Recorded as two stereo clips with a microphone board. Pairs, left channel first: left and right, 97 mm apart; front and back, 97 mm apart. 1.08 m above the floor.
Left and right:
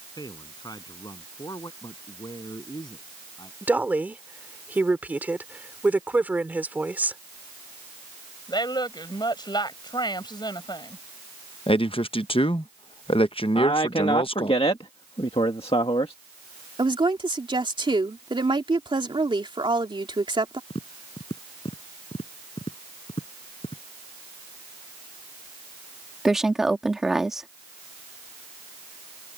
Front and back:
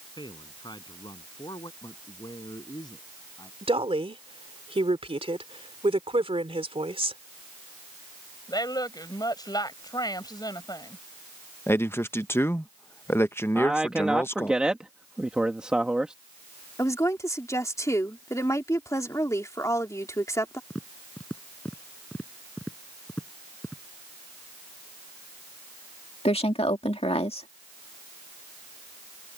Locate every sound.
0.2 s a man speaking: 45° left; by 1.7 s 40° left
1.8 s a man speaking: 45° left
3.6 s a woman speaking: 160° right
8.5 s a woman speaking: 50° left
11.7 s a man speaking: 65° left
13.6 s a man speaking: 100° left
16.8 s a woman speaking: 60° right
20.7 s tapping: 80° left
26.2 s a woman speaking: 5° right